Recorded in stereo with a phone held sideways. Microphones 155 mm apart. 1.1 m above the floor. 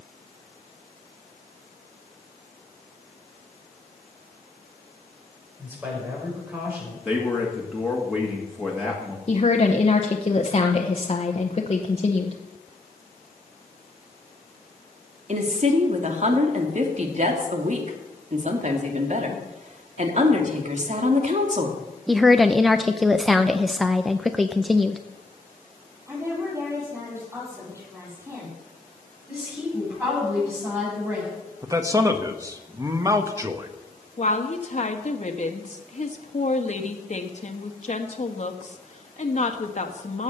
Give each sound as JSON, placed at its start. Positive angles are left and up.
{"t": 5.6, "sound": "a man speaking", "side_deg": -10, "distance_m": 6.0}
{"t": 7.0, "sound": "a man speaking", "side_deg": -5, "distance_m": 2.0}
{"t": 9.3, "sound": "a woman speaking", "side_deg": 40, "distance_m": 1.1}
{"t": 15.3, "sound": "a woman speaking", "side_deg": -50, "distance_m": 2.0}
{"t": 22.1, "sound": "a woman speaking", "side_deg": 0, "distance_m": 0.5}
{"t": 26.1, "sound": "a woman speaking", "side_deg": -15, "distance_m": 9.0}
{"t": 29.3, "sound": "a woman speaking", "side_deg": -15, "distance_m": 7.5}
{"t": 31.6, "sound": "a man speaking", "side_deg": -20, "distance_m": 1.1}
{"t": 34.2, "sound": "a woman speaking", "side_deg": 50, "distance_m": 1.3}